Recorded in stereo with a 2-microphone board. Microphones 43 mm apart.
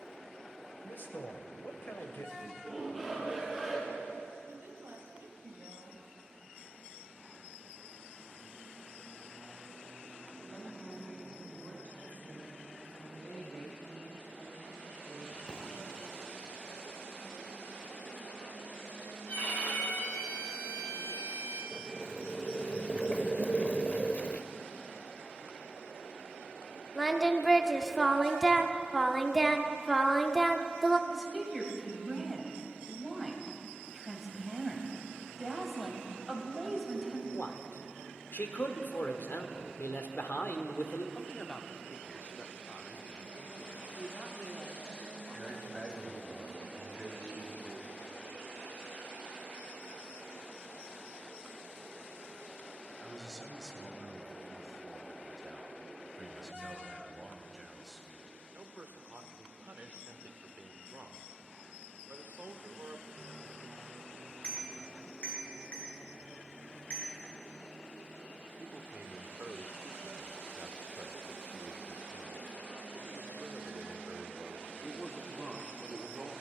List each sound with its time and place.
0.8 s a man speaking: 55° left (ahead or behind), 1.7 m
2.6 s a shout: centre (ahead or behind), 6.5 m
4.5 s a woman speaking: 65° right (ahead or behind), 2 m
10.4 s a woman speaking: 25° left (ahead or behind), 4 m
15.3 s a crack: 20° right (ahead or behind), 4 m
19.3 s a violin: 40° left (ahead or behind), 3 m
21.7 s boiling: 35° left (ahead or behind), 0.6 m
26.9 s singing: 5° left (ahead or behind), 0.9 m
31.1 s a woman speaking: 5° left (ahead or behind), 3 m
37.3 s a man speaking: 50° left (ahead or behind), 1.2 m
41.1 s a man speaking: 35° left (ahead or behind), 1.0 m
44.0 s a woman speaking: 25° right (ahead or behind), 1.4 m
45.3 s a man speaking: 30° left (ahead or behind), 3 m
53.0 s a man speaking: 10° right (ahead or behind), 2.5 m
58.5 s a man speaking: 50° right (ahead or behind), 1.1 m
63.2 s a bicycle bell: 25° left (ahead or behind), 5 m
68.6 s a man speaking: 45° right (ahead or behind), 0.9 m
74.8 s a man speaking: 15° right (ahead or behind), 0.9 m